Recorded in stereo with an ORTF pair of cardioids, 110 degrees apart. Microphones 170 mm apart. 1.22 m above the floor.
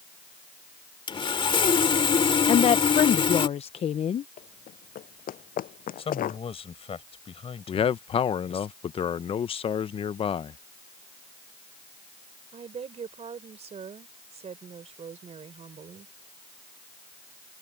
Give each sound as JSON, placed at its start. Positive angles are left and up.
{"t": 1.1, "sound": "sawing", "azimuth_deg": 30}
{"t": 2.5, "sound": "a woman speaking", "azimuth_deg": 35}
{"t": 4.4, "sound": "running footsteps", "azimuth_deg": 60}
{"t": 6.0, "sound": "a man speaking", "azimuth_deg": 35}
{"t": 7.7, "sound": "a man speaking", "azimuth_deg": 35}
{"t": 12.5, "sound": "a woman speaking", "azimuth_deg": -40}